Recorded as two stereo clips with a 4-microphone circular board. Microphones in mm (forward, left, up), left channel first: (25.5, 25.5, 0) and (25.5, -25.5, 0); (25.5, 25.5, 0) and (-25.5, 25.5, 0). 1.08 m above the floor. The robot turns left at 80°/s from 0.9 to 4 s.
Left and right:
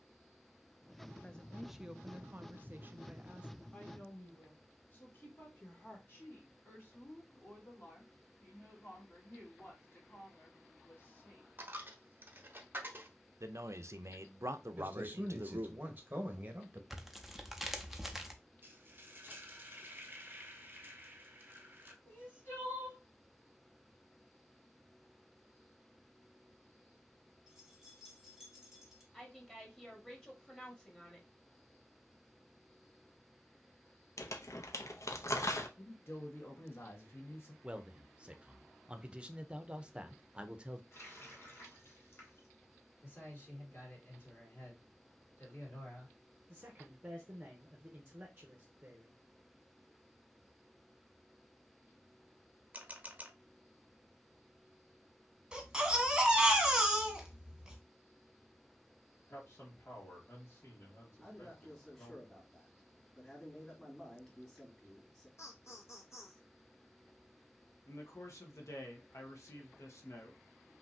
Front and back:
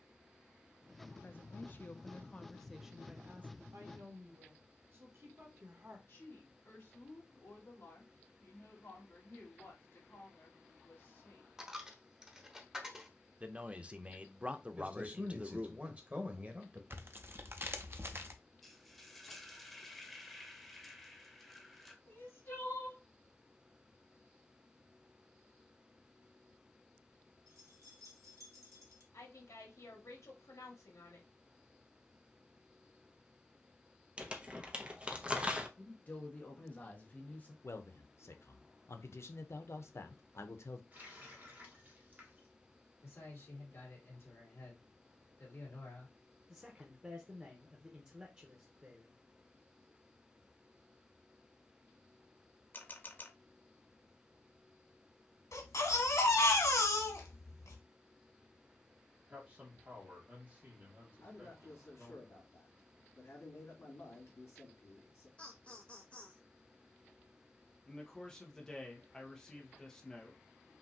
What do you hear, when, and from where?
1.2 s a woman speaking: 30° left, 0.5 m; by 3.6 s 160° right, 0.5 m
3.7 s a woman speaking: 165° left, 1.7 m; by 6.0 s 140° left, 1.7 m
6.1 s a woman speaking: 40° left, 2.5 m
11.6 s a dropped coin: 105° right, 0.8 m
13.4 s a man speaking: 115° right, 0.5 m
14.8 s a man speaking: 130° right, 1.0 m
16.9 s tearing paper: 175° right, 0.6 m
18.6 s frying: 90° right, 0.8 m
22.1 s crying: 50° left, 3 m
27.5 s keys jangling: 170° right, 1.5 m
29.1 s a woman speaking: 15° left, 1.8 m
34.2 s crumpling: 110° left, 0.6 m
35.8 s a man speaking: 60° left, 1.4 m
37.6 s a man speaking: 20° right, 0.6 m
40.9 s a running tap: 125° left, 1.5 m
43.0 s a man speaking: 35° left, 3 m
46.5 s a man speaking: 125° right, 0.8 m
52.7 s a camera shutter: 35° right, 0.7 m
55.5 s a baby crying: 10° right, 1.1 m
59.3 s a man speaking: 125° left, 1.5 m
61.2 s a man speaking: 10° left, 2.5 m
65.4 s laughter: 70° left, 1.5 m
67.9 s a man speaking: 80° left, 1.1 m